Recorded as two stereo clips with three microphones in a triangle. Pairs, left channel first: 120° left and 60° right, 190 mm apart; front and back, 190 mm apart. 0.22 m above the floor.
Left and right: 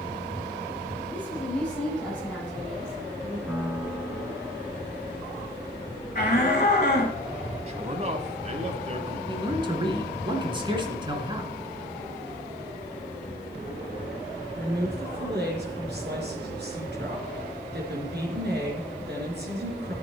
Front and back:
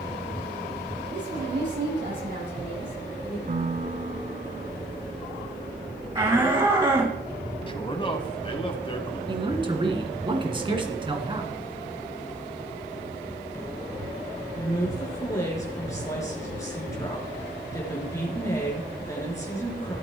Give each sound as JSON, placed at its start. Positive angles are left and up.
{"t": 1.1, "sound": "a woman speaking", "azimuth_deg": -155, "distance_m": 7.0}
{"t": 3.5, "sound": "a piano", "azimuth_deg": -145, "distance_m": 1.1}
{"t": 6.2, "sound": "a shout", "azimuth_deg": 125, "distance_m": 1.8}
{"t": 7.7, "sound": "a man speaking", "azimuth_deg": -40, "distance_m": 1.2}
{"t": 9.3, "sound": "a man speaking", "azimuth_deg": -120, "distance_m": 2.0}
{"t": 14.6, "sound": "a woman speaking", "azimuth_deg": -75, "distance_m": 4.0}